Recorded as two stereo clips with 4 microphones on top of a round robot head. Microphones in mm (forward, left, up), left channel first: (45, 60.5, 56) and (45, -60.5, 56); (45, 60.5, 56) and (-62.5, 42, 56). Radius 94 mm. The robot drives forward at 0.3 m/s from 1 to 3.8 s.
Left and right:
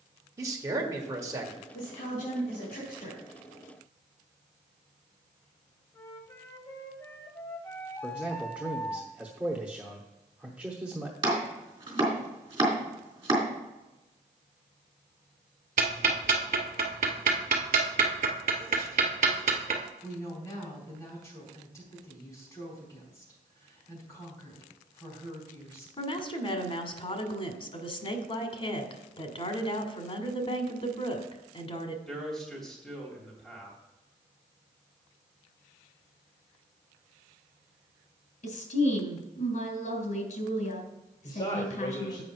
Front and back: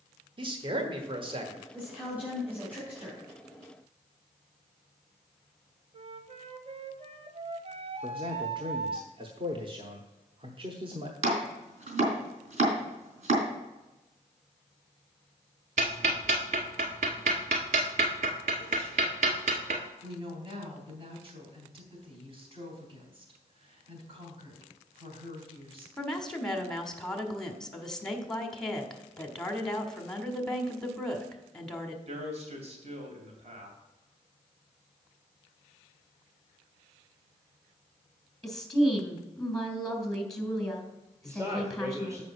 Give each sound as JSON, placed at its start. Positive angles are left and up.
{"t": 0.4, "sound": "a man speaking", "azimuth_deg": -150, "distance_m": 1.8}
{"t": 1.7, "sound": "a woman speaking", "azimuth_deg": 115, "distance_m": 3.5}
{"t": 5.9, "sound": "a flute", "azimuth_deg": 160, "distance_m": 0.8}
{"t": 8.0, "sound": "a man speaking", "azimuth_deg": -165, "distance_m": 1.0}
{"t": 11.2, "sound": "chopping", "azimuth_deg": -150, "distance_m": 3.0}
{"t": 15.8, "sound": "ticking", "azimuth_deg": -130, "distance_m": 1.4}
{"t": 20.0, "sound": "a woman speaking", "azimuth_deg": 155, "distance_m": 4.0}
{"t": 26.0, "sound": "a woman speaking", "azimuth_deg": 95, "distance_m": 1.8}
{"t": 32.1, "sound": "a man speaking", "azimuth_deg": 180, "distance_m": 3.0}
{"t": 38.4, "sound": "a woman speaking", "azimuth_deg": 95, "distance_m": 3.0}
{"t": 41.2, "sound": "a man speaking", "azimuth_deg": 135, "distance_m": 1.7}